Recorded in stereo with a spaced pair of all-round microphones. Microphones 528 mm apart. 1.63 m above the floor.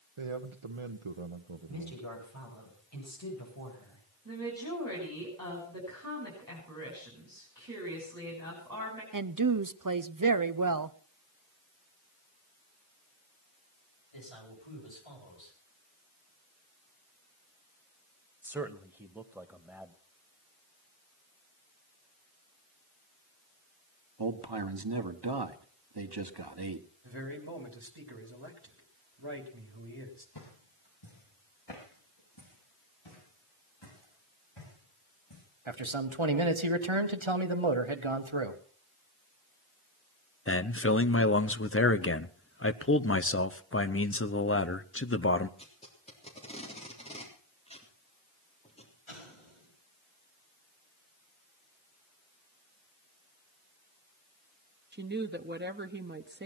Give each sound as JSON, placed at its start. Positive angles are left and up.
{"t": 0.2, "sound": "a man speaking", "side_deg": -65, "distance_m": 1.0}
{"t": 1.7, "sound": "a woman speaking", "side_deg": 30, "distance_m": 8.5}
{"t": 4.2, "sound": "a woman speaking", "side_deg": -30, "distance_m": 6.5}
{"t": 9.1, "sound": "a woman speaking", "side_deg": -35, "distance_m": 0.7}
{"t": 14.1, "sound": "a man speaking", "side_deg": 60, "distance_m": 9.0}
{"t": 18.4, "sound": "a man speaking", "side_deg": -5, "distance_m": 1.3}
{"t": 24.2, "sound": "a man speaking", "side_deg": -45, "distance_m": 1.3}
{"t": 27.0, "sound": "a man speaking", "side_deg": -45, "distance_m": 3.0}
{"t": 30.4, "sound": "footsteps", "side_deg": 45, "distance_m": 4.5}
{"t": 35.7, "sound": "a man speaking", "side_deg": -60, "distance_m": 1.5}
{"t": 40.5, "sound": "a man speaking", "side_deg": 25, "distance_m": 0.8}
{"t": 45.6, "sound": "tape being pulled", "side_deg": 10, "distance_m": 3.5}
{"t": 49.1, "sound": "an explosion", "side_deg": 65, "distance_m": 5.0}
{"t": 54.9, "sound": "a woman speaking", "side_deg": -20, "distance_m": 0.8}